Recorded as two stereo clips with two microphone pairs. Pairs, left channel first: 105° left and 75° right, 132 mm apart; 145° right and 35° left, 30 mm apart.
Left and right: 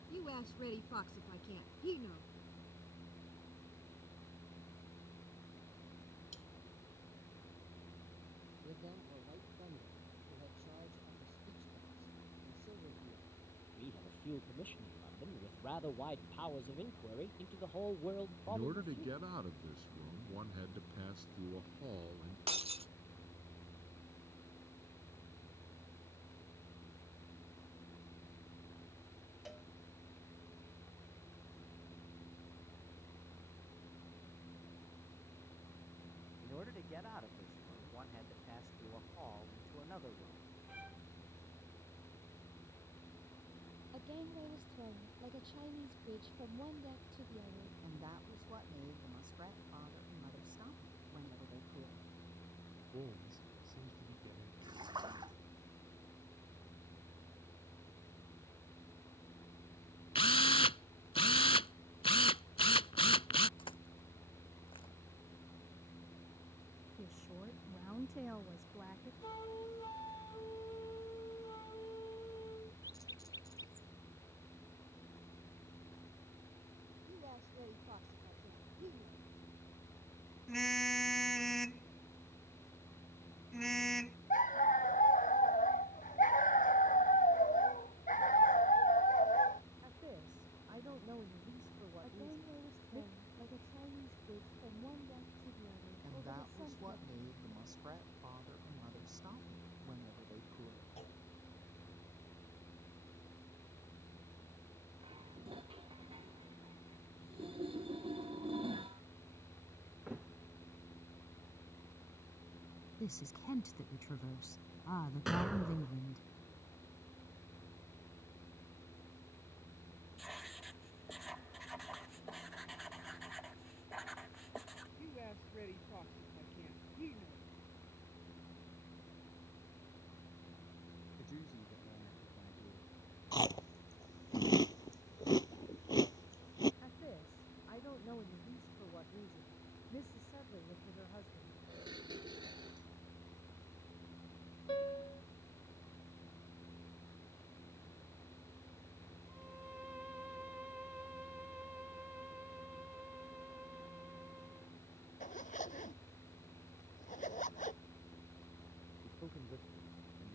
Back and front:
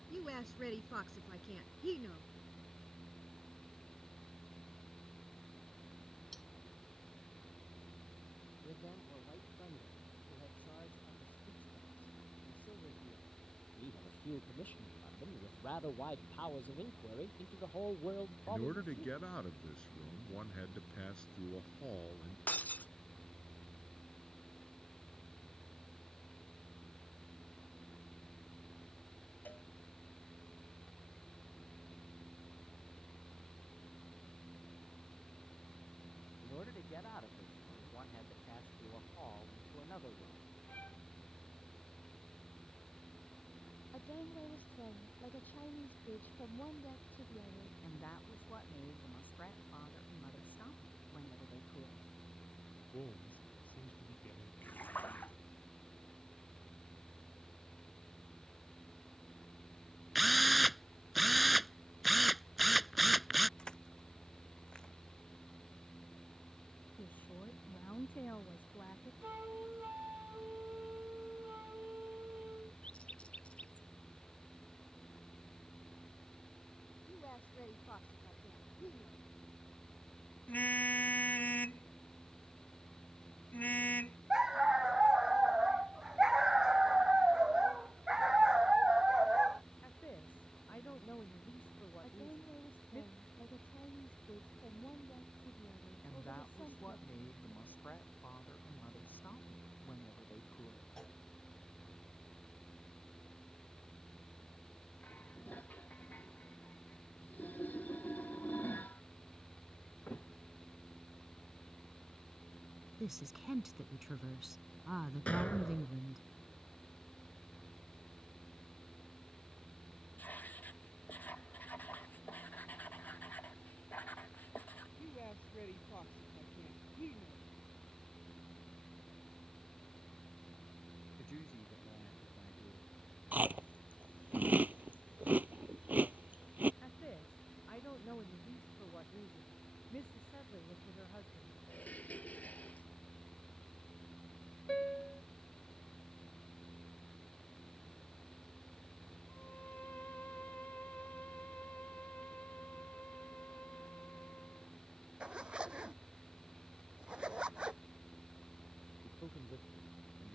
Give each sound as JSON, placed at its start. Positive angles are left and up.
{"t": 0.1, "sound": "a woman speaking", "azimuth_deg": 135}
{"t": 6.3, "sound": "cutlery clinking", "azimuth_deg": 135}
{"t": 8.6, "sound": "a man speaking", "azimuth_deg": -115}
{"t": 13.8, "sound": "a man speaking", "azimuth_deg": 180}
{"t": 18.5, "sound": "a man speaking", "azimuth_deg": -100}
{"t": 22.5, "sound": "breaking glass", "azimuth_deg": -120}
{"t": 29.4, "sound": "a cowbell", "azimuth_deg": -165}
{"t": 36.4, "sound": "a man speaking", "azimuth_deg": -165}
{"t": 40.7, "sound": "a violin", "azimuth_deg": -155}
{"t": 43.9, "sound": "a woman speaking", "azimuth_deg": -130}
{"t": 47.8, "sound": "a woman speaking", "azimuth_deg": -130}
{"t": 52.9, "sound": "a man speaking", "azimuth_deg": -130}
{"t": 54.6, "sound": "a splash", "azimuth_deg": -130}
{"t": 60.1, "sound": "a drill", "azimuth_deg": 125}
{"t": 63.6, "sound": "crushing", "azimuth_deg": 155}
{"t": 67.0, "sound": "a woman speaking", "azimuth_deg": -165}
{"t": 69.2, "sound": "a flute", "azimuth_deg": 45}
{"t": 72.8, "sound": "a bird", "azimuth_deg": 165}
{"t": 77.1, "sound": "a woman speaking", "azimuth_deg": -110}
{"t": 80.5, "sound": "a car horn", "azimuth_deg": -170}
{"t": 84.3, "sound": "a dog barking", "azimuth_deg": 105}
{"t": 89.8, "sound": "a woman speaking", "azimuth_deg": -135}
{"t": 92.0, "sound": "a woman speaking", "azimuth_deg": -145}
{"t": 96.0, "sound": "a woman speaking", "azimuth_deg": -135}
{"t": 101.0, "sound": "a clunk", "azimuth_deg": 140}
{"t": 105.0, "sound": "dishes clattering", "azimuth_deg": -125}
{"t": 110.1, "sound": "a thud", "azimuth_deg": -160}
{"t": 113.0, "sound": "a woman speaking", "azimuth_deg": 95}
{"t": 115.3, "sound": "an explosion", "azimuth_deg": -160}
{"t": 120.2, "sound": "writing", "azimuth_deg": -165}
{"t": 125.0, "sound": "a woman speaking", "azimuth_deg": 180}
{"t": 131.2, "sound": "a man speaking", "azimuth_deg": 160}
{"t": 133.3, "sound": "chewing", "azimuth_deg": 45}
{"t": 136.8, "sound": "a woman speaking", "azimuth_deg": 165}
{"t": 141.7, "sound": "dishes clattering", "azimuth_deg": -125}
{"t": 144.7, "sound": "a piano", "azimuth_deg": 150}
{"t": 149.3, "sound": "a violin", "azimuth_deg": -155}
{"t": 155.2, "sound": "a zipper", "azimuth_deg": 90}
{"t": 159.0, "sound": "a man speaking", "azimuth_deg": -175}